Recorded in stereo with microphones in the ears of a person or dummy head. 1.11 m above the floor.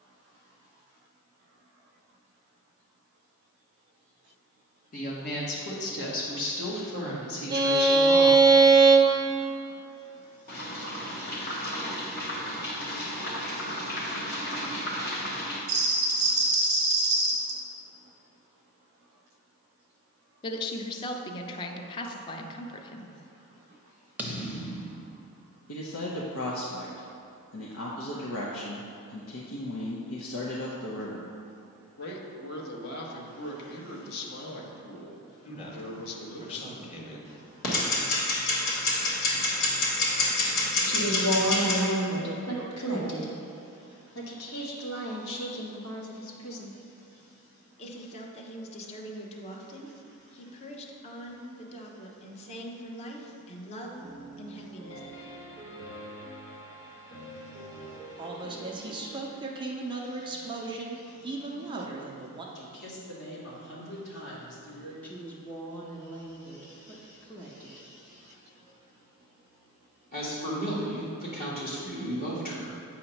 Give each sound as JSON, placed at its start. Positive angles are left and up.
{"t": 4.9, "sound": "a woman speaking", "side_deg": 45, "distance_m": 1.0}
{"t": 7.5, "sound": "a violin", "side_deg": -15, "distance_m": 0.6}
{"t": 10.5, "sound": "boiling", "side_deg": 50, "distance_m": 1.2}
{"t": 15.7, "sound": "a bell", "side_deg": -40, "distance_m": 0.6}
{"t": 20.4, "sound": "a woman speaking", "side_deg": 25, "distance_m": 0.6}
{"t": 24.2, "sound": "a thud", "side_deg": -10, "distance_m": 0.7}
{"t": 25.7, "sound": "a man speaking", "side_deg": 70, "distance_m": 0.8}
{"t": 32.0, "sound": "a man speaking", "side_deg": 55, "distance_m": 1.1}
{"t": 35.5, "sound": "a man speaking", "side_deg": 30, "distance_m": 1.4}
{"t": 37.6, "sound": "ticking", "side_deg": 80, "distance_m": 1.7}
{"t": 40.9, "sound": "a woman speaking", "side_deg": 80, "distance_m": 1.7}
{"t": 44.1, "sound": "a woman speaking", "side_deg": 75, "distance_m": 1.2}
{"t": 47.8, "sound": "a woman speaking", "side_deg": 35, "distance_m": 1.0}
{"t": 54.0, "sound": "a piano", "side_deg": 65, "distance_m": 1.9}
{"t": 58.2, "sound": "a man speaking", "side_deg": -20, "distance_m": 0.6}
{"t": 62.5, "sound": "a man speaking", "side_deg": 60, "distance_m": 1.8}
{"t": 65.0, "sound": "a woman speaking", "side_deg": 10, "distance_m": 0.6}
{"t": 70.1, "sound": "a man speaking", "side_deg": 45, "distance_m": 1.6}